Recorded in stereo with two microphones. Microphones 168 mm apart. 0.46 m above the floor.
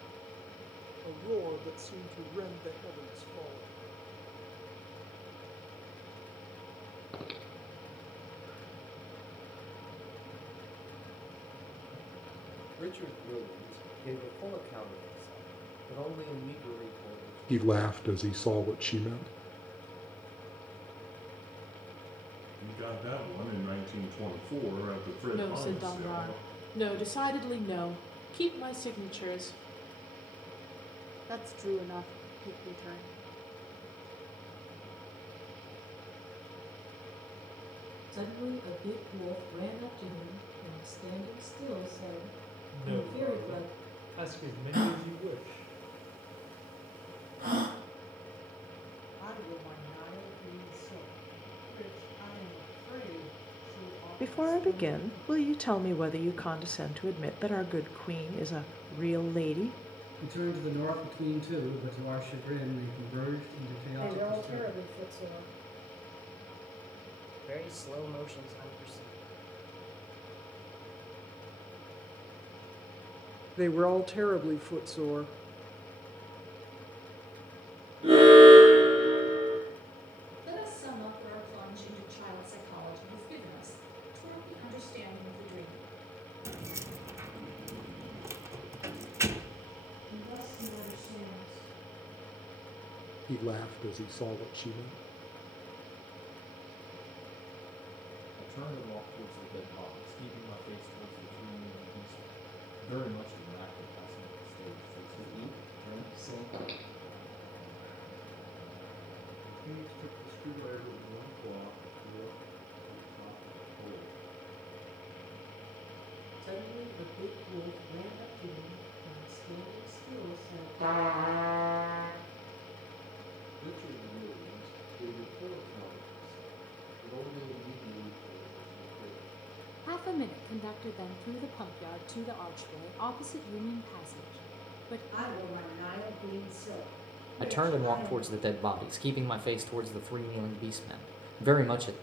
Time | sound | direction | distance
1.0 | a woman speaking | 55° right (ahead or behind) | 1.1 m
7.1 | breathing | 5° left (ahead or behind) | 1.5 m
12.8 | a man speaking | 10° left (ahead or behind) | 2.5 m
17.5 | a man speaking | 5° left (ahead or behind) | 1.0 m
22.6 | a man speaking | 25° right (ahead or behind) | 5 m
25.3 | a woman speaking | 30° left (ahead or behind) | 1.5 m
31.3 | a woman speaking | 15° right (ahead or behind) | 0.8 m
38.1 | a woman speaking | 25° right (ahead or behind) | 4.5 m
42.7 | a woman speaking | 40° right (ahead or behind) | 2 m
44.7 | a gasp | 60° right (ahead or behind) | 2.5 m
49.2 | a woman speaking | 20° left (ahead or behind) | 2.5 m
54.2 | a woman speaking | 10° left (ahead or behind) | 0.7 m
60.2 | a man speaking | 70° right (ahead or behind) | 6.5 m
64.0 | a woman speaking | 45° right (ahead or behind) | 2 m
67.5 | a man speaking | centre (ahead or behind) | 1.8 m
73.6 | a woman speaking | centre (ahead or behind) | 0.7 m
78.0 | an alarm | 40° right (ahead or behind) | 8.5 m
80.5 | a woman speaking | 80° right | 7.5 m
86.5 | keys jangling | 15° right (ahead or behind) | 0.5 m
90.1 | a woman speaking | 80° right | 8.5 m
93.3 | a man speaking | 25° left (ahead or behind) | 0.9 m
98.4 | a man speaking | 35° left (ahead or behind) | 5.5 m
105.2 | a man speaking | 30° right (ahead or behind) | 7.5 m
106.5 | breathing | 50° right (ahead or behind) | 6 m
109.4 | a man speaking | 75° right (ahead or behind) | 3.5 m
116.4 | a woman speaking | 70° right (ahead or behind) | 3.5 m
120.8 | a trumpet | 80° right | 7.5 m
123.6 | a man speaking | 25° right (ahead or behind) | 7.5 m
129.9 | a woman speaking | 25° left (ahead or behind) | 0.9 m
135.1 | a woman speaking | 70° right (ahead or behind) | 5 m
137.4 | a man speaking | 30° right (ahead or behind) | 1.1 m